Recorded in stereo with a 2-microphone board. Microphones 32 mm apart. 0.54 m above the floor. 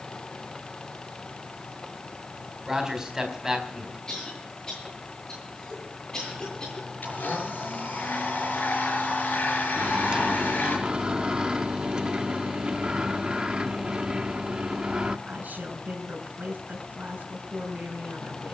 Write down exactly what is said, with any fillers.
Roger stepped back from I shall bid replace the flask before marrying another.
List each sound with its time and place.
2.7 s a man speaking: 15° right (ahead or behind), 4 m
4.1 s a cough: 25° left (ahead or behind), 9.5 m
7.0 s a blender: 70° left (ahead or behind), 5.5 m
9.8 s a microwave: 30° right (ahead or behind), 1.0 m
15.3 s a woman speaking: 65° right (ahead or behind), 5.5 m